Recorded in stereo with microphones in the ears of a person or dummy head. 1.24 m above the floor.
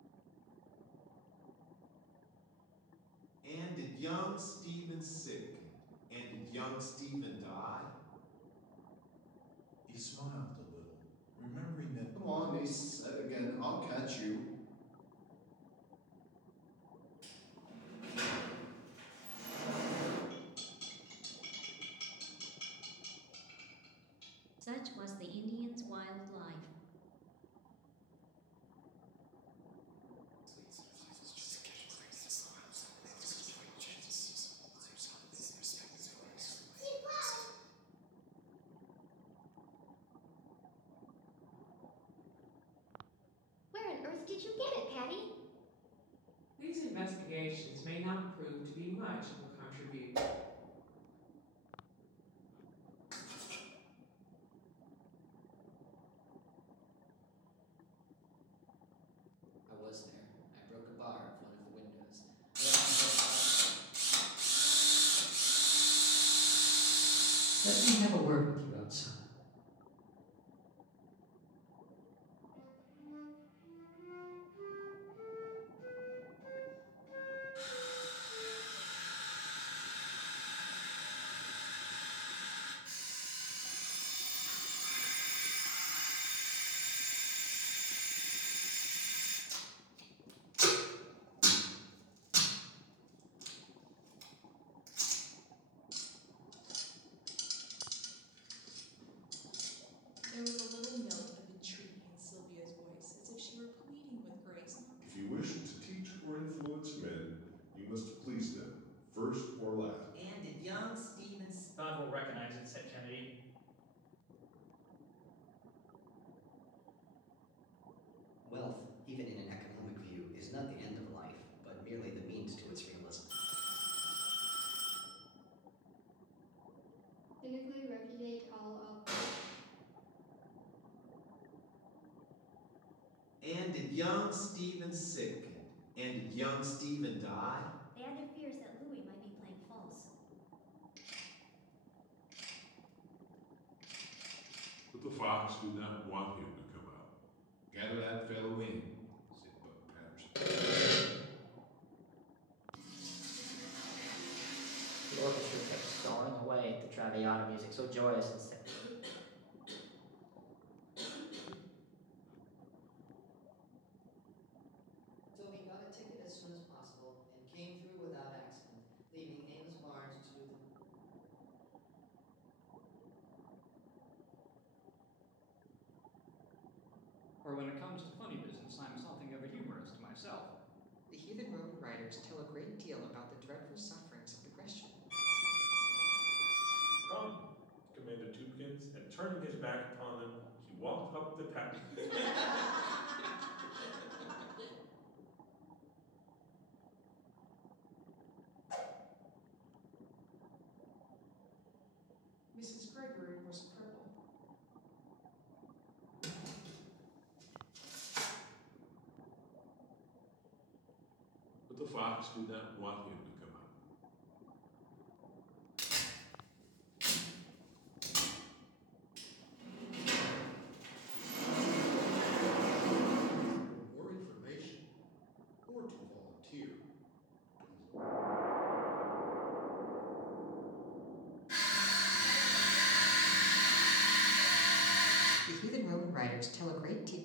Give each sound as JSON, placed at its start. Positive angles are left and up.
{"t": 3.4, "sound": "a man speaking", "side_deg": 25, "distance_m": 1.7}
{"t": 9.9, "sound": "a man speaking", "side_deg": 45, "distance_m": 1.1}
{"t": 12.2, "sound": "a man speaking", "side_deg": 25, "distance_m": 1.5}
{"t": 17.2, "sound": "a sliding door", "side_deg": -20, "distance_m": 0.8}
{"t": 20.3, "sound": "cutlery clinking", "side_deg": 25, "distance_m": 1.7}
{"t": 24.6, "sound": "a woman speaking", "side_deg": -40, "distance_m": 0.5}
{"t": 30.5, "sound": "whispering", "side_deg": -55, "distance_m": 0.6}
{"t": 36.7, "sound": "a child speaking", "side_deg": 30, "distance_m": 2.0}
{"t": 43.7, "sound": "a woman speaking", "side_deg": 10, "distance_m": 0.5}
{"t": 46.6, "sound": "a woman speaking", "side_deg": -5, "distance_m": 1.6}
{"t": 50.1, "sound": "a whoosh", "side_deg": -60, "distance_m": 0.8}
{"t": 53.1, "sound": "writing", "side_deg": 25, "distance_m": 1.1}
{"t": 59.7, "sound": "a man speaking", "side_deg": -50, "distance_m": 1.1}
{"t": 62.5, "sound": "a drill", "side_deg": -50, "distance_m": 1.1}
{"t": 67.6, "sound": "a man speaking", "side_deg": 35, "distance_m": 1.4}
{"t": 72.5, "sound": "a flute", "side_deg": 40, "distance_m": 1.0}
{"t": 77.5, "sound": "crushing", "side_deg": 30, "distance_m": 0.6}
{"t": 82.8, "sound": "an alarm clock", "side_deg": -25, "distance_m": 1.1}
{"t": 89.5, "sound": "tape being pulled", "side_deg": -65, "distance_m": 1.3}
{"t": 95.9, "sound": "tapping", "side_deg": -15, "distance_m": 0.7}
{"t": 100.3, "sound": "a woman speaking", "side_deg": -25, "distance_m": 0.7}
{"t": 105.0, "sound": "a man speaking", "side_deg": -40, "distance_m": 1.0}
{"t": 110.1, "sound": "a man speaking", "side_deg": -45, "distance_m": 0.9}
{"t": 111.8, "sound": "a man speaking", "side_deg": 10, "distance_m": 1.8}
{"t": 118.5, "sound": "a man speaking", "side_deg": 40, "distance_m": 0.8}
{"t": 123.3, "sound": "a phone ringing", "side_deg": 25, "distance_m": 1.2}
{"t": 127.4, "sound": "a woman speaking", "side_deg": -35, "distance_m": 1.1}
{"t": 129.1, "sound": "a gunshot", "side_deg": -5, "distance_m": 1.4}
{"t": 133.4, "sound": "a man speaking", "side_deg": 35, "distance_m": 1.9}
{"t": 137.9, "sound": "a woman speaking", "side_deg": 10, "distance_m": 0.7}
{"t": 141.0, "sound": "a camera shutter", "side_deg": -60, "distance_m": 1.1}
{"t": 144.9, "sound": "a man speaking", "side_deg": 15, "distance_m": 0.9}
{"t": 147.7, "sound": "a man speaking", "side_deg": -60, "distance_m": 1.1}
{"t": 150.3, "sound": "sawing", "side_deg": 50, "distance_m": 0.6}
{"t": 152.7, "sound": "a toilet flushing", "side_deg": -40, "distance_m": 0.6}
{"t": 155.1, "sound": "a man speaking", "side_deg": -60, "distance_m": 0.7}
{"t": 158.6, "sound": "a cough", "side_deg": 20, "distance_m": 1.5}
{"t": 165.3, "sound": "a man speaking", "side_deg": 20, "distance_m": 1.2}
{"t": 177.4, "sound": "a man speaking", "side_deg": 15, "distance_m": 0.5}
{"t": 181.1, "sound": "a man speaking", "side_deg": 0, "distance_m": 0.6}
{"t": 185.1, "sound": "a violin", "side_deg": 40, "distance_m": 1.7}
{"t": 187.1, "sound": "a man speaking", "side_deg": 5, "distance_m": 1.6}
{"t": 191.7, "sound": "laughter", "side_deg": -25, "distance_m": 0.7}
{"t": 198.7, "sound": "a whoosh", "side_deg": 75, "distance_m": 0.7}
{"t": 202.5, "sound": "a woman speaking", "side_deg": -10, "distance_m": 1.7}
{"t": 206.2, "sound": "a drawer", "side_deg": -70, "distance_m": 0.9}
{"t": 211.7, "sound": "a man speaking", "side_deg": -25, "distance_m": 0.8}
{"t": 215.8, "sound": "tearing paper", "side_deg": -5, "distance_m": 0.9}
{"t": 219.2, "sound": "a sliding door", "side_deg": -40, "distance_m": 0.6}
{"t": 223.7, "sound": "a man speaking", "side_deg": 45, "distance_m": 0.5}
{"t": 227.9, "sound": "an explosion", "side_deg": -10, "distance_m": 0.6}
{"t": 231.5, "sound": "crushing", "side_deg": 40, "distance_m": 1.9}
{"t": 235.5, "sound": "a man speaking", "side_deg": 80, "distance_m": 0.7}